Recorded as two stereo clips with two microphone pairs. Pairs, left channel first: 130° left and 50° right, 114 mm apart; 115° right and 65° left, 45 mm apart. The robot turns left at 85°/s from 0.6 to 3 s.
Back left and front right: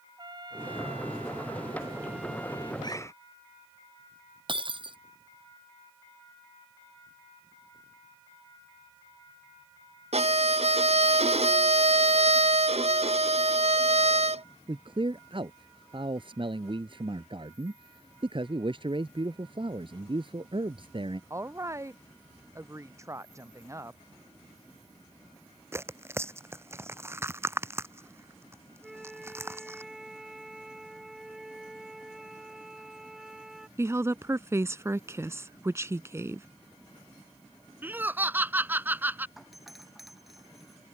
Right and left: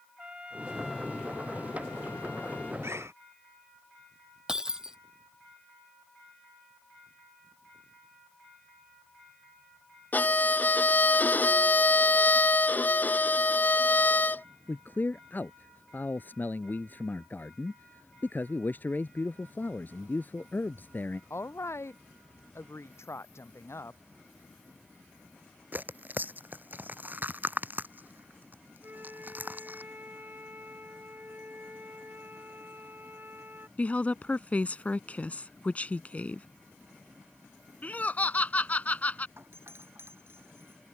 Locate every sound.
0.2 s a trumpet: straight ahead; by 2.7 s straight behind
2.8 s a bird: 85° left; by 3.1 s 70° left
4.5 s breaking glass: 10° right
10.1 s a violin: 65° right
14.7 s a man speaking: 75° right
21.3 s a woman speaking: 110° right
25.7 s tearing paper: 20° left
28.8 s a flute: 35° left
33.8 s a woman speaking: 90° right
37.8 s laughter: 110° right
39.4 s a doorbell: 40° left